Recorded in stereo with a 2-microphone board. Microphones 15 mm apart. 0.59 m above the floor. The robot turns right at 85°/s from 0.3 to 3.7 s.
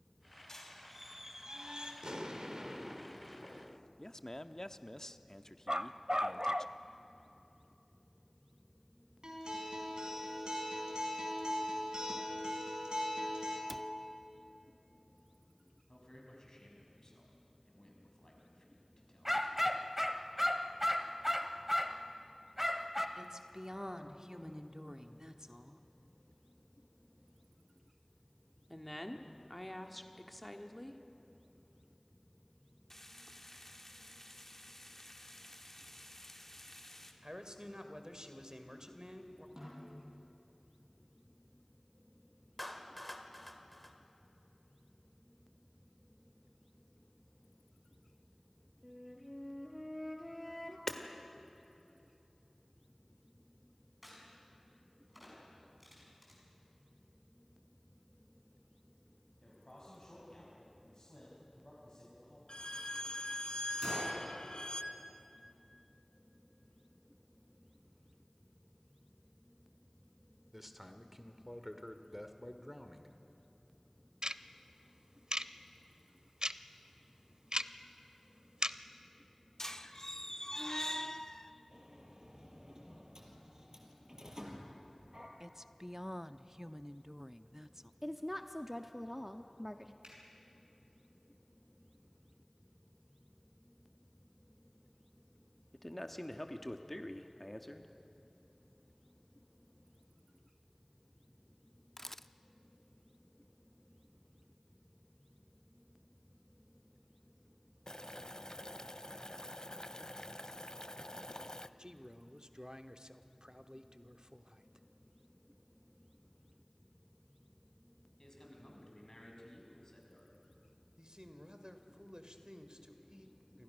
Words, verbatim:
Yes, ma'am, yes, miss, answered he, again touching. Felt very much ashamed of himself, and went with lighter feet to tell him. It's beyond human enduring, that's all. And then? I asked excitedly. Pirates knew not whether she was a merchantman or... This time the king plotted her death by drowning. It's beyond human enduring, that's all. It is not so dreadful at all, Margaret. It did not seem to help you to a theory, I answered. She rose, drawing herself proudly to her full height. He is coming home to be married to you, said Dorothy. These seem rather foolish things to eat,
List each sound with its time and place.
0.5 s a squeak: 140° left, 2.5 m; by 1.9 s 95° right, 2.5 m
2.0 s an explosion: 105° right, 1.6 m; by 3.9 s 40° left, 1.6 m
4.0 s a man speaking: 40° left (ahead or behind), 0.7 m
5.7 s a dog barking: 75° right (ahead or behind), 0.7 m
9.2 s a guitar: 75° right (ahead or behind), 4.5 m
13.7 s a cupboard door: 5° left (ahead or behind), 0.5 m
15.9 s a man speaking: 45° left (ahead or behind), 5.5 m
19.2 s a dog barking: 15° right (ahead or behind), 1.2 m
23.2 s a woman speaking: 45° right (ahead or behind), 1.3 m
28.7 s a woman speaking: 5° left (ahead or behind), 1.5 m
32.9 s frying: 30° left (ahead or behind), 1.8 m
37.2 s a man speaking: 55° right (ahead or behind), 2 m
39.6 s a snare drum: 45° right (ahead or behind), 8.5 m
42.6 s a clap: 5° left (ahead or behind), 1.7 m
48.8 s a flute: 5° right (ahead or behind), 2.5 m
50.9 s hammering: 20° left (ahead or behind), 1.5 m
54.0 s a crack: 5° right (ahead or behind), 5.5 m
59.4 s a man speaking: 55° left (ahead or behind), 4.5 m
62.5 s a violin: 80° left, 1.4 m
63.8 s a gunshot: 10° right (ahead or behind), 6 m
70.5 s a man speaking: 15° right (ahead or behind), 1.6 m
74.2 s ticking: 65° right (ahead or behind), 0.6 m
79.6 s a squeak: 40° left (ahead or behind), 0.7 m
81.7 s a sliding door: 45° right (ahead or behind), 3 m
85.4 s a woman speaking: 25° right (ahead or behind), 0.6 m
88.0 s a woman speaking: 15° right (ahead or behind), 0.8 m
90.0 s a finger snap: 80° right, 7 m
95.7 s a man speaking: 15° left (ahead or behind), 1.2 m
102.0 s a camera shutter: 25° left (ahead or behind), 0.5 m
107.9 s boiling: 45° left (ahead or behind), 0.6 m
111.8 s a man speaking: 60° right (ahead or behind), 1.1 m
118.2 s a man speaking: 45° left (ahead or behind), 5 m
121.0 s a man speaking: 65° right (ahead or behind), 2 m